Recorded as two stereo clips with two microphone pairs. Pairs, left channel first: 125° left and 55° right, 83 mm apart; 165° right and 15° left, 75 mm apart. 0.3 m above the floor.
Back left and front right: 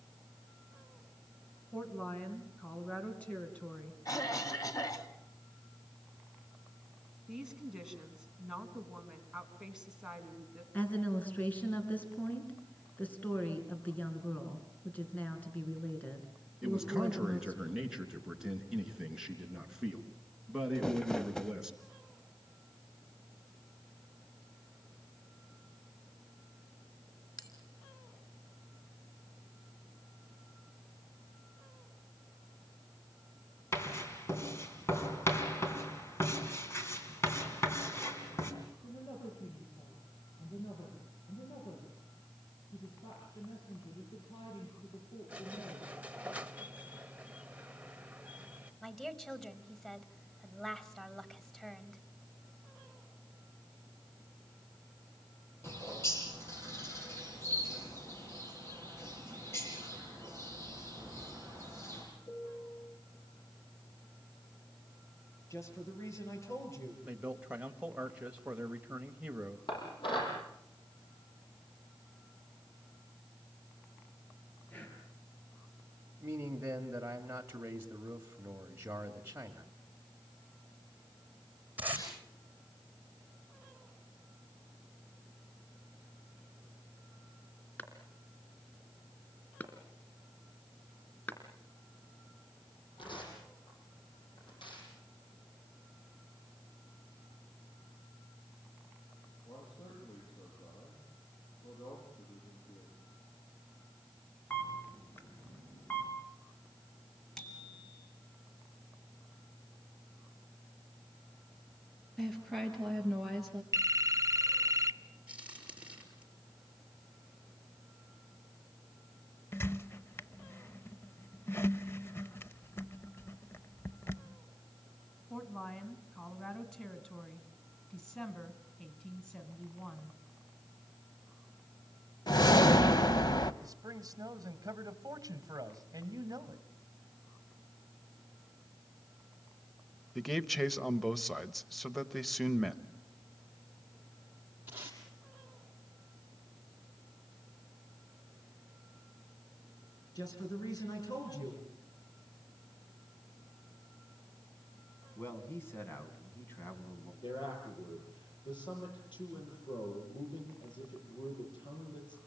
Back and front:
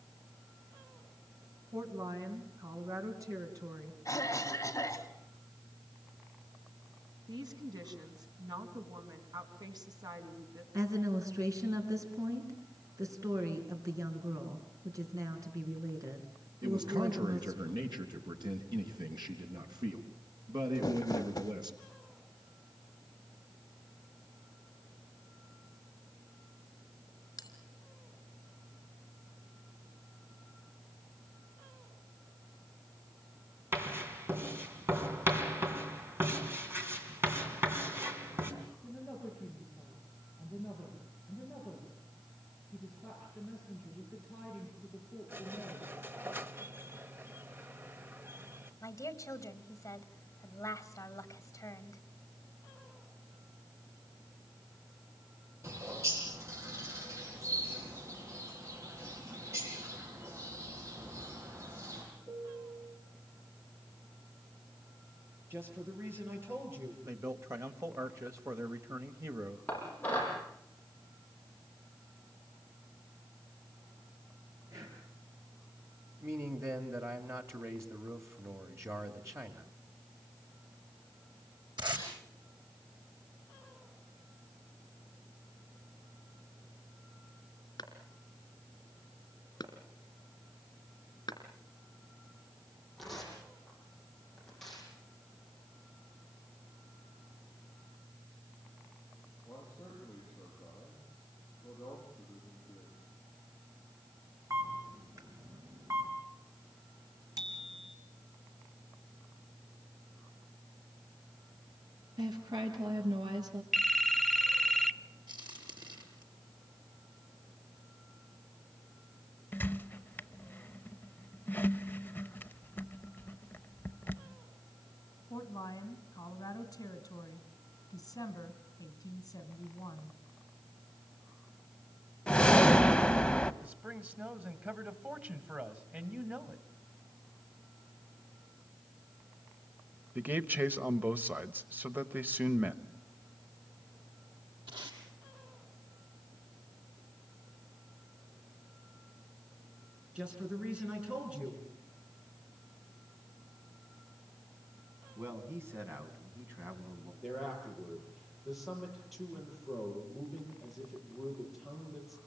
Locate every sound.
1.7 s a woman speaking: 55° left, 3.5 m
4.0 s a cough: 160° left, 2 m
7.3 s a woman speaking: 30° left, 3.5 m
10.7 s a woman speaking: 55° left, 3.5 m
16.6 s a man speaking: 30° left, 3.5 m
20.8 s crumpling: 160° right, 0.6 m
27.4 s a bell: 165° left, 3.5 m
33.7 s writing: 70° left, 3.5 m
38.8 s a woman speaking: 115° left, 6 m
45.3 s a squeak: 5° left, 0.9 m
48.8 s a woman speaking: 155° right, 1.4 m
55.6 s a bird: 65° left, 8.5 m
62.3 s a piano: 70° left, 8 m
65.5 s a man speaking: 75° left, 6.5 m
67.0 s a man speaking: 15° left, 1.2 m
69.7 s dishes clattering: 130° left, 7 m
74.7 s breathing: 55° left, 6.5 m
76.2 s a man speaking: 5° right, 1.5 m
81.8 s tape being pulled: 15° left, 6.5 m
87.8 s a clap: 170° right, 2.5 m
93.0 s tearing paper: 110° left, 8.5 m
99.5 s a man speaking: 135° left, 7 m
104.5 s a camera shutter: 60° left, 3.5 m
107.4 s a bicycle bell: 40° left, 4 m
112.2 s a woman speaking: 40° left, 5 m
113.7 s a phone ringing: 80° right, 0.6 m
115.3 s a crack: 20° left, 7 m
119.5 s a squeak: 155° left, 0.6 m
125.3 s a woman speaking: 160° right, 1.8 m
132.3 s a whoosh: 125° left, 0.8 m
133.6 s a man speaking: 40° right, 1.6 m
140.2 s a man speaking: 45° left, 1.0 m
144.7 s tape being pulled: 10° left, 5 m
150.2 s a man speaking: 90° left, 4.5 m
155.2 s a man speaking: 70° left, 3 m
157.2 s a man speaking: 105° left, 8.5 m